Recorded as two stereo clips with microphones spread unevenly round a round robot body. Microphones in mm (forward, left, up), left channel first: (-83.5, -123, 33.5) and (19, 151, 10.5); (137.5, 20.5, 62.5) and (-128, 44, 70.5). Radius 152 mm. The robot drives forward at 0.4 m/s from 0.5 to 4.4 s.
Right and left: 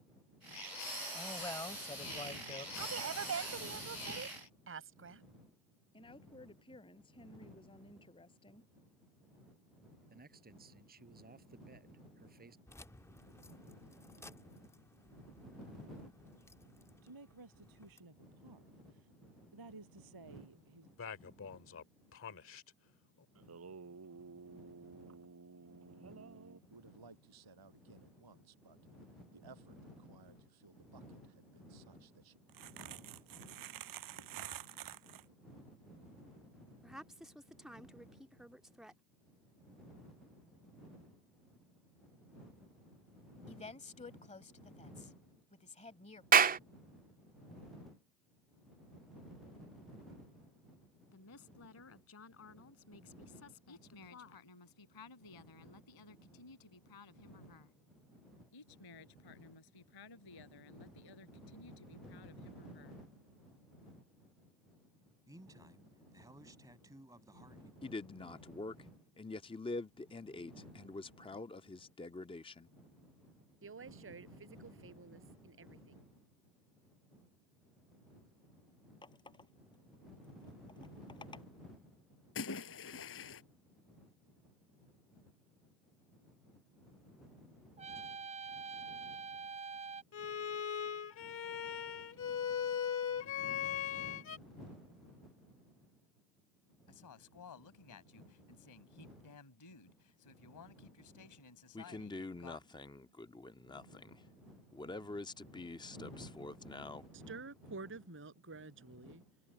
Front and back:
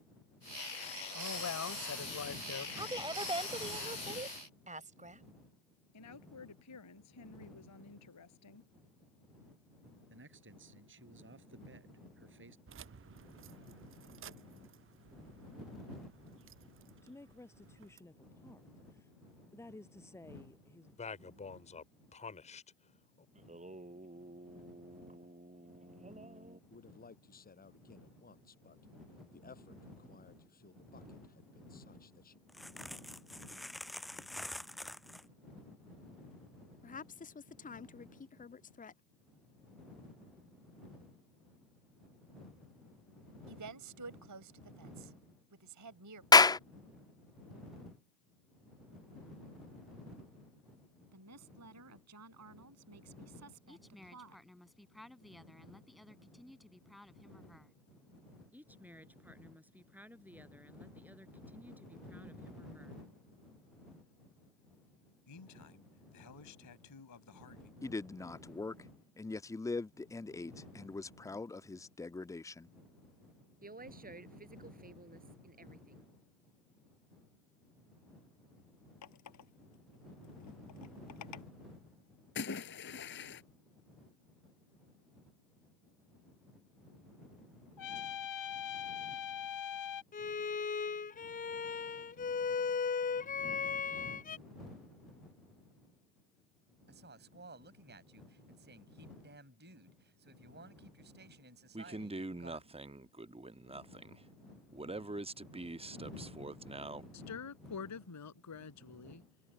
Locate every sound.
1.1 s a man speaking: 30° right; by 2.7 s 40° right
2.8 s a woman speaking: 100° left; by 5.2 s 115° left
5.9 s a woman speaking: 35° right
10.1 s a man speaking: 130° left
12.7 s keys jangling: 165° left
17.0 s a woman speaking: 75° left
21.0 s a man speaking: 65° right
23.4 s singing: 110° left
26.7 s a man speaking: 55° left
32.5 s a crack: 85° left
36.8 s a woman speaking: 10° right
43.5 s a woman speaking: straight behind
46.3 s a clap: 55° left
51.1 s a woman speaking: 150° right
53.7 s a woman speaking: 95° right
58.5 s a woman speaking: 100° right
65.3 s a man speaking: 10° right
67.8 s a man speaking: 55° right
73.6 s a woman speaking: 115° left
79.0 s a running tap: 35° right
82.3 s a splash: 60° right
87.8 s a trumpet: straight ahead
90.1 s a violin: 65° right
96.9 s a woman speaking: 130° right
101.7 s a man speaking: 170° right
107.1 s a woman speaking: 15° left